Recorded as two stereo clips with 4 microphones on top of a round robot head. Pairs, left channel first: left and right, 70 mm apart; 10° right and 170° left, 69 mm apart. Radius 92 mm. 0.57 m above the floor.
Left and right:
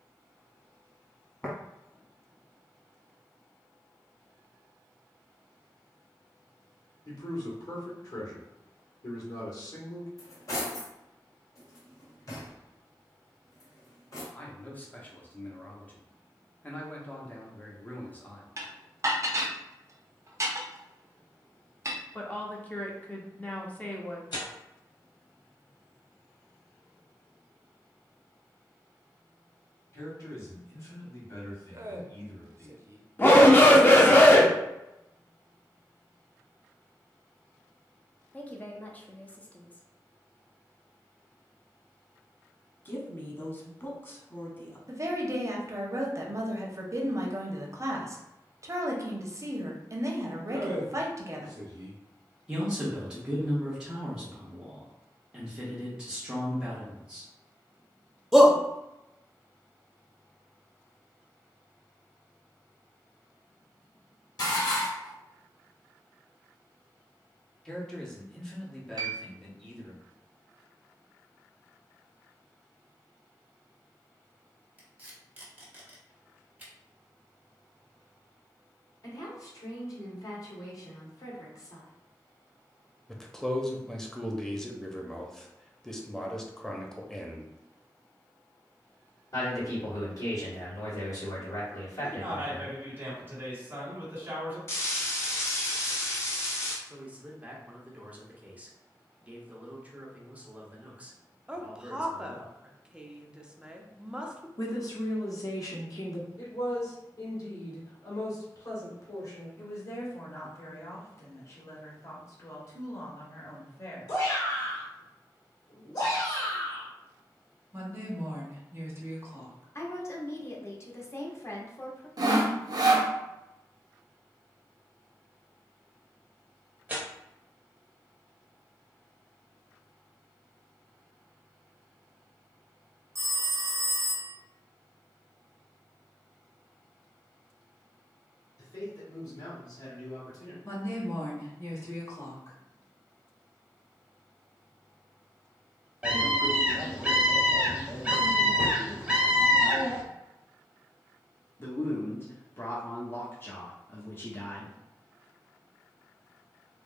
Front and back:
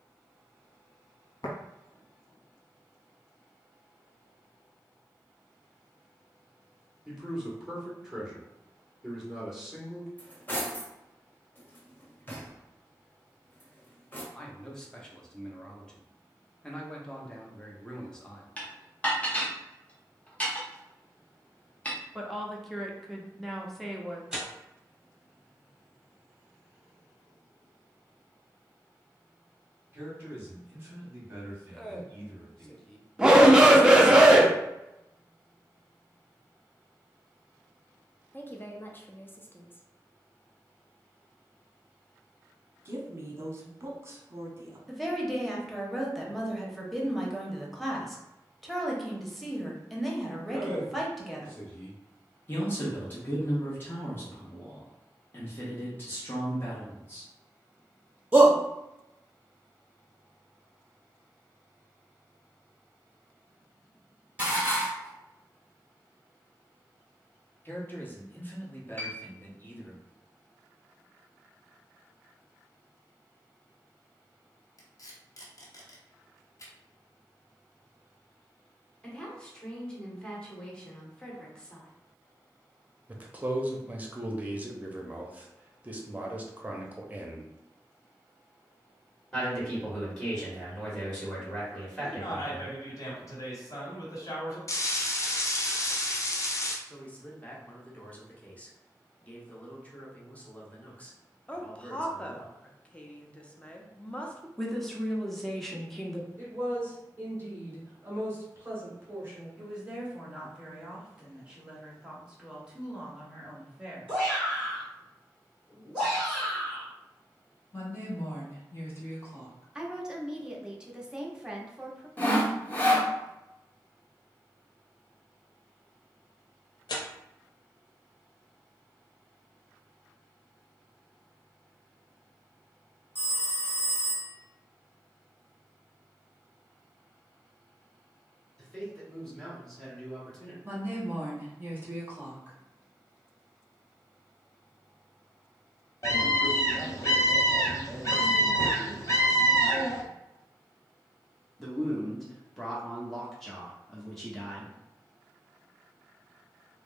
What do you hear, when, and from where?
1.4 s tapping: 15° left, 0.7 m
7.0 s a man speaking: 90° left, 1.7 m
10.2 s cutlery clinking: 55° left, 1.3 m
14.3 s a man speaking: 60° left, 0.9 m
18.6 s dishes clattering: 70° right, 0.8 m
22.1 s a woman speaking: 75° left, 0.8 m
24.3 s tearing paper: 90° left, 1.9 m
29.9 s a man speaking: 115° left, 1.7 m
31.7 s a man speaking: 85° right, 0.8 m
33.2 s a shout: 105° left, 0.6 m
38.3 s a woman speaking: 35° left, 0.7 m
42.9 s a woman speaking: 135° left, 1.2 m
44.9 s a woman speaking: 100° right, 0.9 m
50.5 s a man speaking: 75° right, 1.2 m
52.5 s a man speaking: 25° right, 1.0 m
58.3 s a shout: straight behind, 0.7 m
64.4 s dishes clattering: 105° left, 1.7 m
67.7 s a man speaking: 15° left, 1.2 m
69.0 s a piano: 70° right, 0.6 m
74.8 s tape being pulled: 25° right, 1.1 m
79.0 s a woman speaking: 65° left, 1.4 m
83.1 s a man speaking: 165° left, 0.8 m
89.3 s a man speaking: 75° left, 1.7 m
92.0 s a man speaking: 35° right, 1.7 m
94.7 s frying: 35° left, 0.6 m
96.9 s a man speaking: 45° right, 1.0 m
101.5 s a woman speaking: 40° right, 0.7 m
104.6 s a woman speaking: 75° left, 1.1 m
106.4 s a woman speaking: 120° left, 1.9 m
109.6 s a woman speaking: 100° left, 1.6 m
114.1 s a shout: 95° left, 1.9 m
117.7 s a woman speaking: 50° right, 1.5 m
119.8 s a woman speaking: 100° left, 0.9 m
122.2 s sawing: 75° right, 0.7 m
126.9 s tearing paper: 15° right, 0.5 m
133.2 s a phone ringing: 55° right, 0.9 m
138.6 s a man speaking: 75° left, 2.0 m
140.6 s a woman speaking: 115° left, 2.0 m
146.0 s a scream: 20° right, 1.6 m
151.6 s a man speaking: 75° left, 1.0 m